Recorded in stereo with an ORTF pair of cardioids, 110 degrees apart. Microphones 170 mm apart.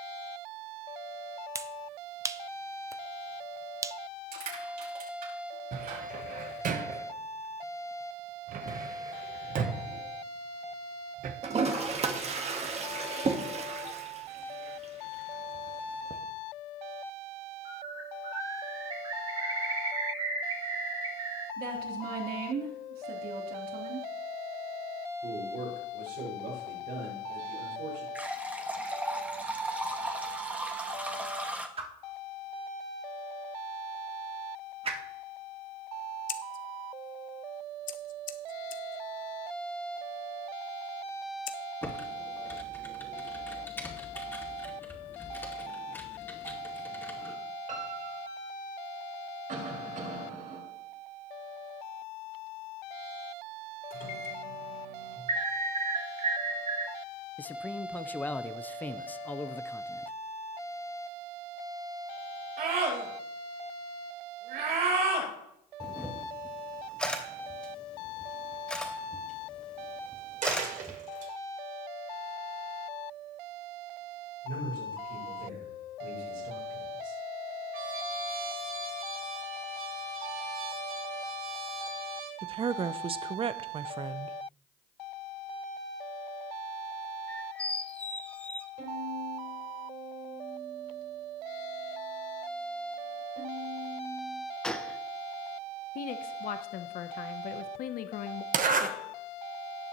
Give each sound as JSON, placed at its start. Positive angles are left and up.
{"t": 1.6, "sound": "a finger snap", "azimuth_deg": -20, "distance_m": 0.5}
{"t": 4.3, "sound": "crushing", "azimuth_deg": -65, "distance_m": 5.5}
{"t": 5.7, "sound": "a cupboard door", "azimuth_deg": -50, "distance_m": 1.1}
{"t": 11.4, "sound": "a toilet flushing", "azimuth_deg": -40, "distance_m": 1.5}
{"t": 17.6, "sound": "a bird", "azimuth_deg": -35, "distance_m": 3.5}
{"t": 21.6, "sound": "a woman speaking", "azimuth_deg": -60, "distance_m": 3.5}
{"t": 25.2, "sound": "a man speaking", "azimuth_deg": -65, "distance_m": 6.0}
{"t": 28.1, "sound": "a running tap", "azimuth_deg": -10, "distance_m": 1.2}
{"t": 31.8, "sound": "a whoosh", "azimuth_deg": -35, "distance_m": 1.6}
{"t": 36.3, "sound": "scissors", "azimuth_deg": 50, "distance_m": 0.9}
{"t": 41.8, "sound": "typing on a keyboard", "azimuth_deg": 10, "distance_m": 2.5}
{"t": 47.7, "sound": "a piano", "azimuth_deg": -50, "distance_m": 4.5}
{"t": 49.5, "sound": "a cough", "azimuth_deg": -55, "distance_m": 5.5}
{"t": 53.9, "sound": "a microwave", "azimuth_deg": 60, "distance_m": 3.5}
{"t": 55.3, "sound": "an alarm", "azimuth_deg": -40, "distance_m": 1.4}
{"t": 57.4, "sound": "a man speaking", "azimuth_deg": 10, "distance_m": 0.7}
{"t": 62.6, "sound": "a scream", "azimuth_deg": -65, "distance_m": 6.0}
{"t": 65.8, "sound": "a camera shutter", "azimuth_deg": 5, "distance_m": 3.0}
{"t": 70.4, "sound": "a dropped coin", "azimuth_deg": -50, "distance_m": 2.5}
{"t": 74.4, "sound": "a man speaking", "azimuth_deg": -60, "distance_m": 6.5}
{"t": 77.7, "sound": "a trumpet", "azimuth_deg": -65, "distance_m": 5.0}
{"t": 82.4, "sound": "a woman speaking", "azimuth_deg": -35, "distance_m": 0.6}
{"t": 87.3, "sound": "a squeak", "azimuth_deg": 5, "distance_m": 0.9}
{"t": 88.8, "sound": "a violin", "azimuth_deg": -55, "distance_m": 5.5}
{"t": 94.6, "sound": "a gunshot", "azimuth_deg": 5, "distance_m": 0.8}
{"t": 96.0, "sound": "a woman speaking", "azimuth_deg": 55, "distance_m": 0.8}
{"t": 98.5, "sound": "a zipper", "azimuth_deg": -50, "distance_m": 1.0}